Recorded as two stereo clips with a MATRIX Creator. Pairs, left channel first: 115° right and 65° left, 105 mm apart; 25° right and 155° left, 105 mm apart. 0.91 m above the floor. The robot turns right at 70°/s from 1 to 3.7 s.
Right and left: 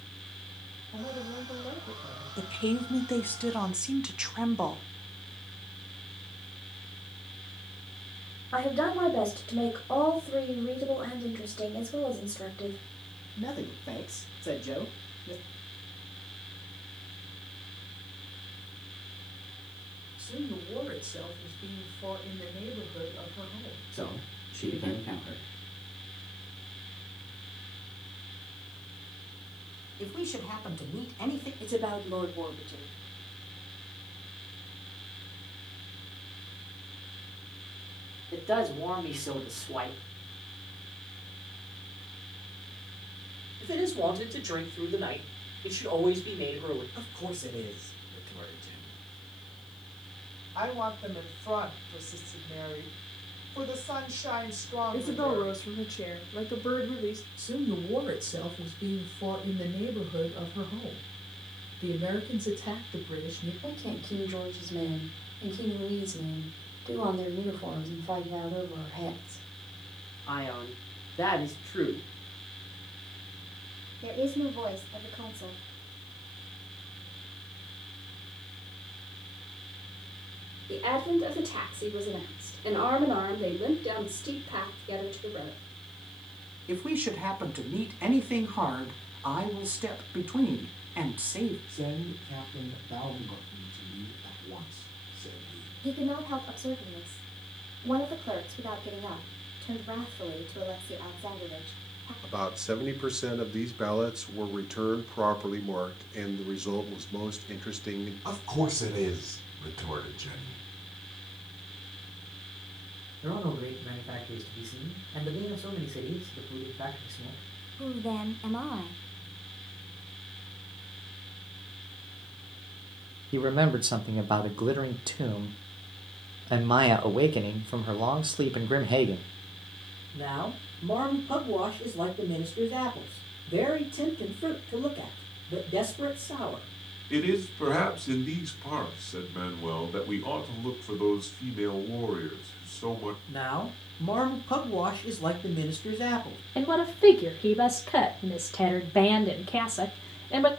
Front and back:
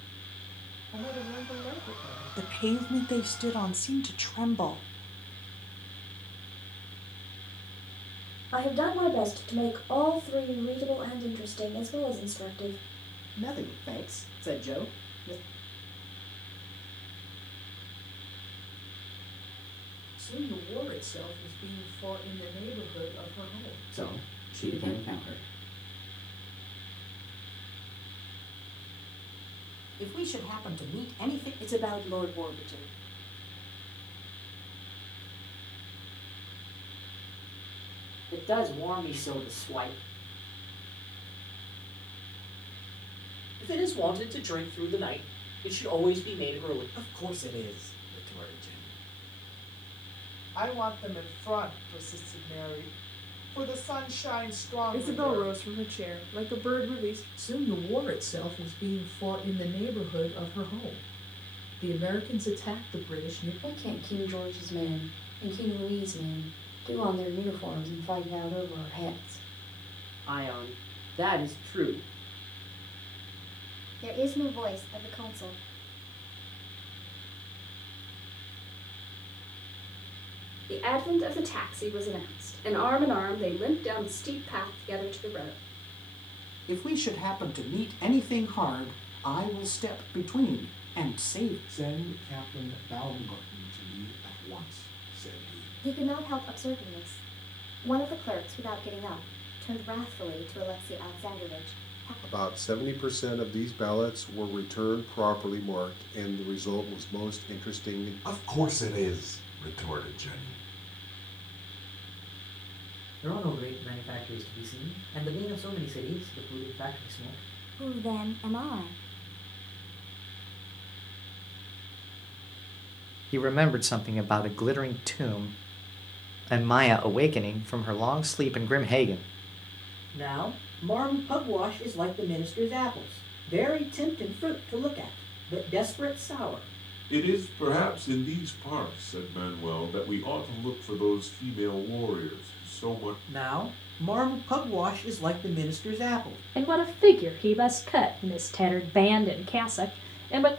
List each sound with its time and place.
0.9 s a woman speaking: 135° right, 3 m; by 2.3 s 50° right, 3 m
2.4 s a woman speaking: 105° right, 0.7 m; by 4.8 s 15° right, 0.7 m
8.5 s a woman speaking: 40° right, 2.5 m
13.4 s a man speaking: 70° right, 1.2 m
20.2 s a woman speaking: 5° right, 2.5 m
23.9 s a man speaking: 60° right, 1.6 m
30.0 s a woman speaking: 50° right, 2 m
31.6 s a woman speaking: 30° left, 1.7 m
38.3 s a man speaking: 20° right, 2.5 m
43.6 s a man speaking: 20° left, 3.5 m
46.9 s a man speaking: 15° left, 3 m
50.5 s a woman speaking: 15° left, 4 m
54.9 s a woman speaking: 140° right, 0.9 m
57.4 s a woman speaking: 35° left, 3.5 m
63.6 s a woman speaking: 25° left, 4 m
70.3 s a man speaking: 165° right, 1.1 m
74.0 s a woman speaking: 65° left, 1.7 m
80.7 s a woman speaking: 65° left, 3 m
86.7 s a woman speaking: straight ahead, 1.2 m
91.7 s a man speaking: 65° left, 2 m
95.8 s a woman speaking: 35° left, 1.6 m
102.2 s a man speaking: 15° right, 0.6 m
108.2 s a man speaking: 20° left, 4 m
113.2 s a man speaking: 20° left, 2.5 m
117.8 s a woman speaking: 150° left, 0.5 m
123.3 s a man speaking: 65° left, 0.5 m
130.1 s a man speaking: 85° left, 3 m
137.1 s a man speaking: 30° right, 1.5 m
143.3 s a man speaking: 150° right, 1.1 m
146.6 s a woman speaking: 160° right, 0.7 m